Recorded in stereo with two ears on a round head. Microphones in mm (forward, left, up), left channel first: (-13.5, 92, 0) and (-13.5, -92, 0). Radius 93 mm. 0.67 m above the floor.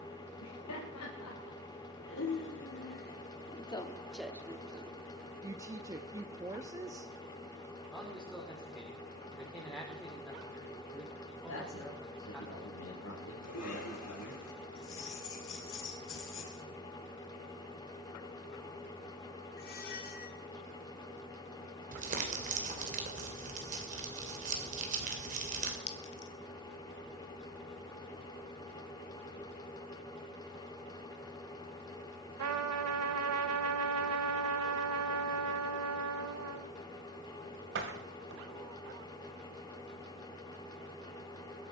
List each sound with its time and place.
0.4 s laughter: 80° left, 4 m; by 4.9 s 25° right (ahead or behind), 1.8 m
5.4 s a woman speaking: 15° right (ahead or behind), 0.7 m
7.9 s a man speaking: centre (ahead or behind), 2.5 m
11.5 s a man speaking: 70° left (ahead or behind), 5 m
13.4 s a cough: 85° left, 6.5 m
14.8 s keys jangling: 60° left (ahead or behind), 5.5 m
19.6 s a squeak: 45° left (ahead or behind), 1.8 m
21.9 s crumpling: 35° right (ahead or behind), 3 m
25.9 s a clink: 30° left (ahead or behind), 1.6 m
32.4 s a trumpet: 80° right, 1.7 m
37.8 s a door slam: 55° right (ahead or behind), 3 m